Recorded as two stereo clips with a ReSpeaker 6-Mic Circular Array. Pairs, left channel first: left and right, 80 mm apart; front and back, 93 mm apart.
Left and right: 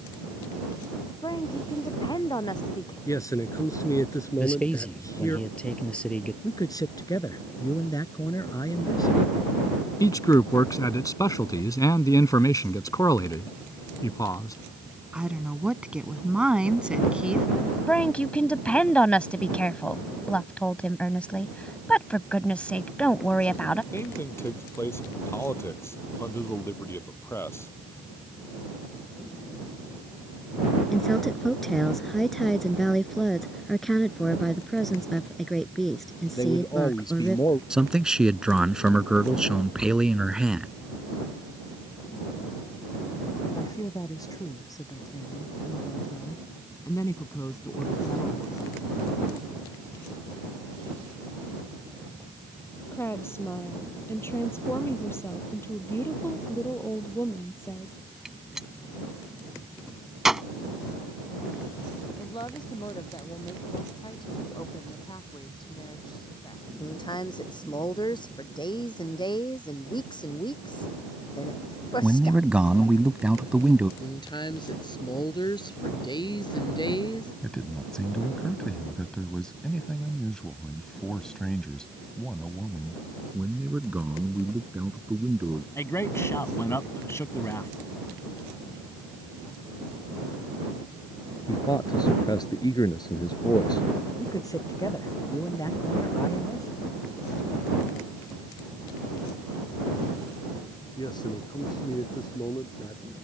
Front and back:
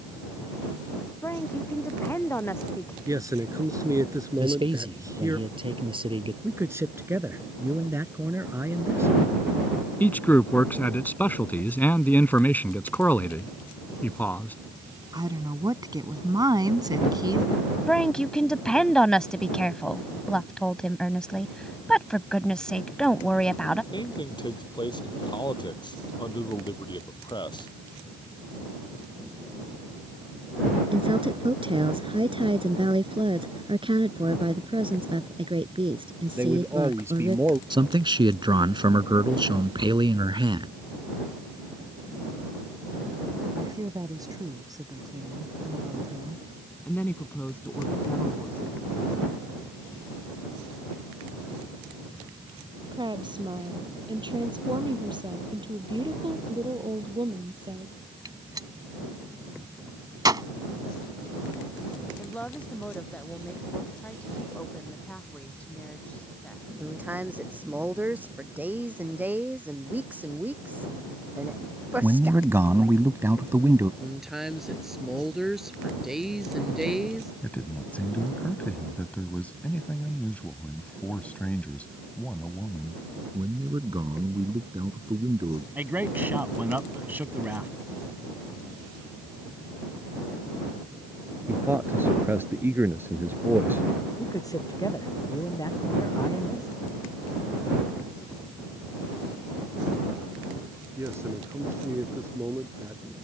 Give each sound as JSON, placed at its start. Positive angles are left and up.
{"t": 1.2, "sound": "a woman speaking", "azimuth_deg": 65}
{"t": 3.1, "sound": "a man speaking", "azimuth_deg": 130}
{"t": 4.4, "sound": "a man speaking", "azimuth_deg": 165}
{"t": 6.4, "sound": "a man speaking", "azimuth_deg": 120}
{"t": 10.0, "sound": "a man speaking", "azimuth_deg": 65}
{"t": 15.1, "sound": "a woman speaking", "azimuth_deg": -165}
{"t": 17.9, "sound": "a woman speaking", "azimuth_deg": 60}
{"t": 23.9, "sound": "a man speaking", "azimuth_deg": 35}
{"t": 30.9, "sound": "a woman speaking", "azimuth_deg": 175}
{"t": 36.4, "sound": "a man speaking", "azimuth_deg": 120}
{"t": 37.7, "sound": "a man speaking", "azimuth_deg": -170}
{"t": 43.6, "sound": "a woman speaking", "azimuth_deg": 130}
{"t": 46.9, "sound": "a woman speaking", "azimuth_deg": 60}
{"t": 52.9, "sound": "a woman speaking", "azimuth_deg": 150}
{"t": 58.2, "sound": "a gunshot", "azimuth_deg": -170}
{"t": 62.2, "sound": "a woman speaking", "azimuth_deg": 75}
{"t": 66.8, "sound": "a woman speaking", "azimuth_deg": 105}
{"t": 72.0, "sound": "a man speaking", "azimuth_deg": -150}
{"t": 74.0, "sound": "a woman speaking", "azimuth_deg": 95}
{"t": 77.4, "sound": "a man speaking", "azimuth_deg": 30}
{"t": 83.3, "sound": "a man speaking", "azimuth_deg": -155}
{"t": 85.8, "sound": "a man speaking", "azimuth_deg": 120}
{"t": 91.5, "sound": "a man speaking", "azimuth_deg": 115}
{"t": 94.2, "sound": "a man speaking", "azimuth_deg": 50}
{"t": 101.0, "sound": "a man speaking", "azimuth_deg": 115}